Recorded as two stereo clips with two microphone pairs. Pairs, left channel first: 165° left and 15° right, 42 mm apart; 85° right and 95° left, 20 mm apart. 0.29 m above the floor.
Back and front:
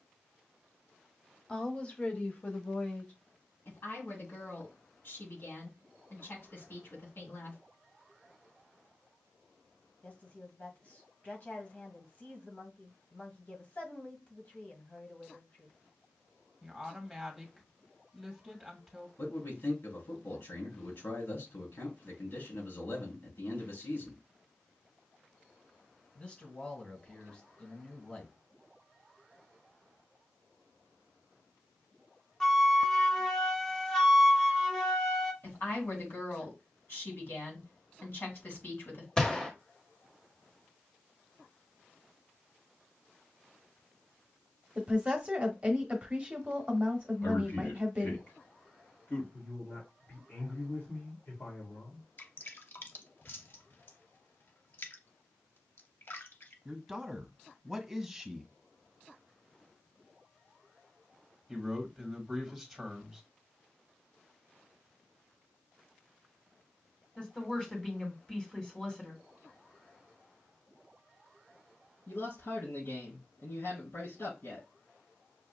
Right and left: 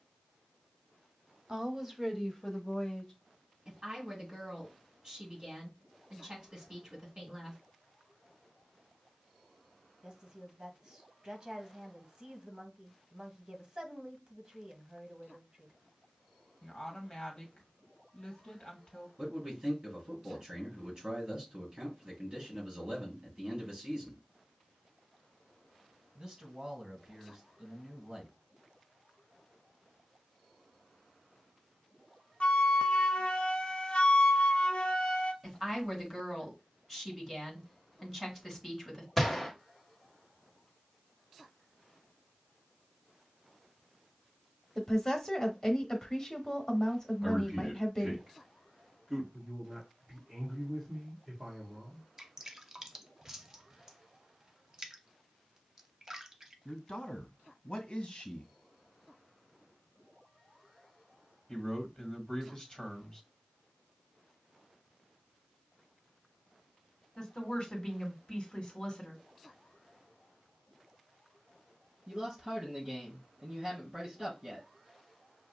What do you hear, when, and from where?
1.5 s a woman speaking: 110° left, 1.0 m; by 3.1 s 155° right, 1.5 m
3.6 s a woman speaking: 150° left, 3.5 m
10.0 s a woman speaking: 130° left, 1.4 m
16.6 s a woman speaking: 110° right, 2.0 m
19.2 s a man speaking: 150° left, 3.5 m
26.1 s a man speaking: 135° left, 1.7 m
32.4 s a flute: 115° right, 0.8 m
35.4 s a woman speaking: 170° right, 2 m
39.2 s a gunshot: 155° right, 1.1 m
44.8 s a woman speaking: 40° right, 1.0 m
47.2 s a man speaking: 165° left, 3.5 m
49.3 s a man speaking: 165° left, 2.5 m
52.2 s dripping: 155° left, 0.6 m
56.6 s a man speaking: 100° right, 1.7 m
61.5 s a man speaking: 100° right, 1.8 m
67.2 s a woman speaking: 125° right, 1.8 m
72.1 s a man speaking: 145° left, 4 m